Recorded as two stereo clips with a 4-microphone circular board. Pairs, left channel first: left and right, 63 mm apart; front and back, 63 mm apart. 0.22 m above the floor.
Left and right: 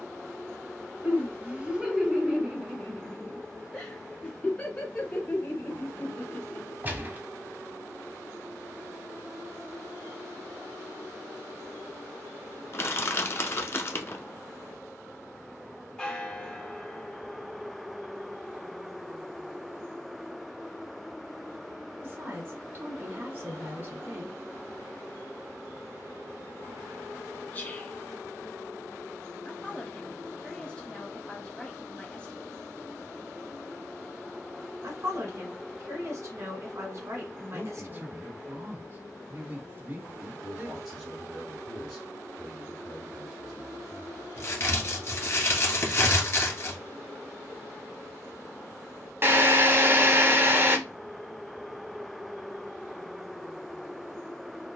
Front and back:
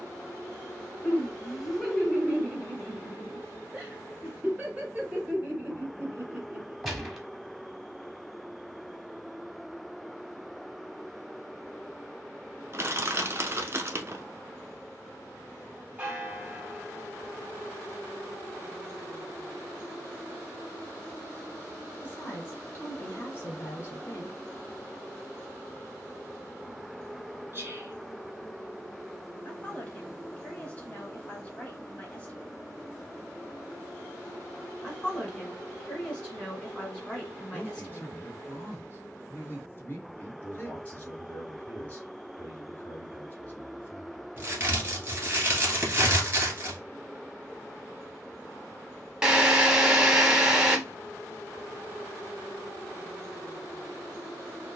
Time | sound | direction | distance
1.0 | laughter | 75° right | 1.8 m
6.8 | a gunshot | 90° right | 1.0 m
12.7 | crushing | 135° left | 0.8 m
16.0 | a bell | 150° left | 1.0 m
22.0 | a woman speaking | 40° right | 2 m
27.5 | whispering | 135° left | 2 m
29.4 | a woman speaking | 35° left | 1.2 m
34.8 | a woman speaking | 75° right | 1.7 m
37.5 | a man speaking | 45° right | 1.7 m
40.4 | a man speaking | 20° right | 1.7 m
44.4 | a crack | 125° left | 2.0 m
49.2 | a drill | 110° right | 0.8 m